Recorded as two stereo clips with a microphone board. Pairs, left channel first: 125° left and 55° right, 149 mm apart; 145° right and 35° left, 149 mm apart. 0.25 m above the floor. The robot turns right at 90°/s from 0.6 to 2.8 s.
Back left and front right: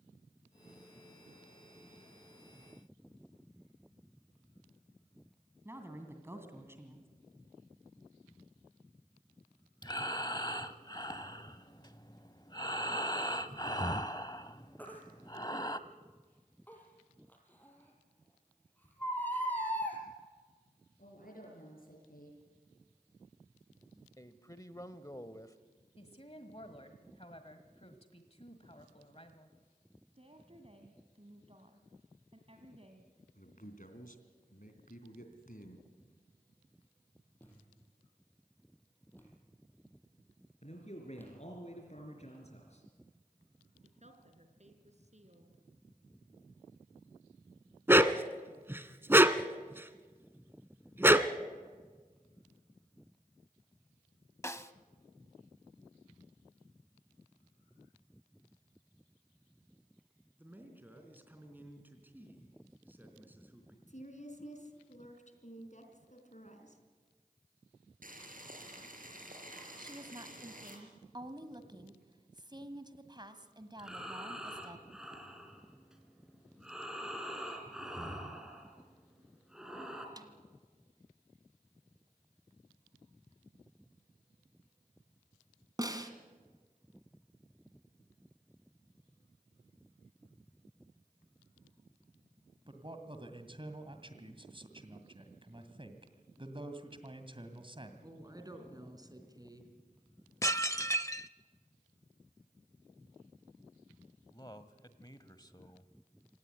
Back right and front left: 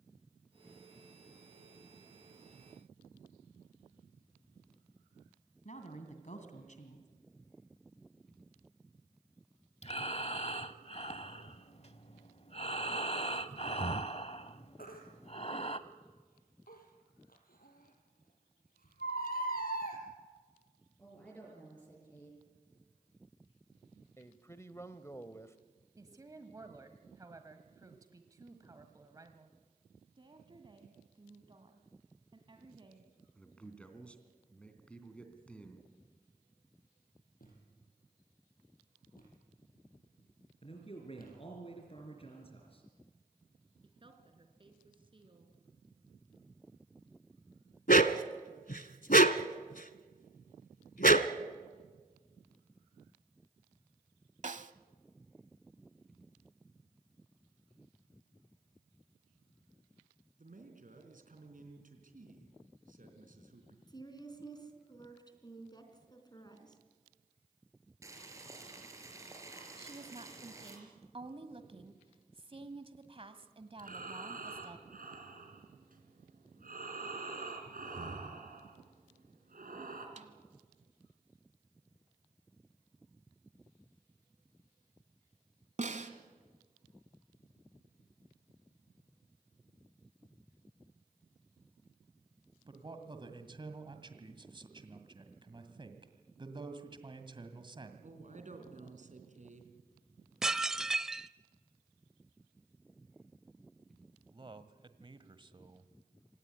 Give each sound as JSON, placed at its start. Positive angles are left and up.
{"t": 5.7, "sound": "a woman speaking", "azimuth_deg": -125, "distance_m": 2.5}
{"t": 9.8, "sound": "breathing", "azimuth_deg": 180, "distance_m": 0.9}
{"t": 14.8, "sound": "a baby crying", "azimuth_deg": -155, "distance_m": 3.5}
{"t": 21.0, "sound": "a woman speaking", "azimuth_deg": 135, "distance_m": 6.5}
{"t": 24.2, "sound": "a man speaking", "azimuth_deg": 165, "distance_m": 1.1}
{"t": 26.0, "sound": "a woman speaking", "azimuth_deg": 95, "distance_m": 1.5}
{"t": 30.1, "sound": "a woman speaking", "azimuth_deg": -15, "distance_m": 1.8}
{"t": 33.4, "sound": "a man speaking", "azimuth_deg": 135, "distance_m": 3.0}
{"t": 37.4, "sound": "a thud", "azimuth_deg": -160, "distance_m": 5.0}
{"t": 40.6, "sound": "a man speaking", "azimuth_deg": 165, "distance_m": 4.0}
{"t": 43.8, "sound": "a woman speaking", "azimuth_deg": -20, "distance_m": 3.0}
{"t": 47.9, "sound": "a dog barking", "azimuth_deg": -130, "distance_m": 1.0}
{"t": 54.4, "sound": "a snare drum", "azimuth_deg": 55, "distance_m": 0.8}
{"t": 60.4, "sound": "a man speaking", "azimuth_deg": 20, "distance_m": 4.0}
{"t": 63.9, "sound": "a woman speaking", "azimuth_deg": 155, "distance_m": 4.0}
{"t": 68.0, "sound": "boiling", "azimuth_deg": -35, "distance_m": 5.0}
{"t": 69.8, "sound": "a woman speaking", "azimuth_deg": -5, "distance_m": 1.7}
{"t": 73.8, "sound": "breathing", "azimuth_deg": 30, "distance_m": 4.0}
{"t": 80.2, "sound": "a snare drum", "azimuth_deg": 5, "distance_m": 1.4}
{"t": 85.8, "sound": "a snare drum", "azimuth_deg": 5, "distance_m": 1.8}
{"t": 92.7, "sound": "a man speaking", "azimuth_deg": -15, "distance_m": 2.0}
{"t": 98.0, "sound": "a woman speaking", "azimuth_deg": 5, "distance_m": 3.5}
{"t": 100.4, "sound": "dishes clattering", "azimuth_deg": 115, "distance_m": 0.6}
{"t": 104.3, "sound": "a man speaking", "azimuth_deg": 75, "distance_m": 1.2}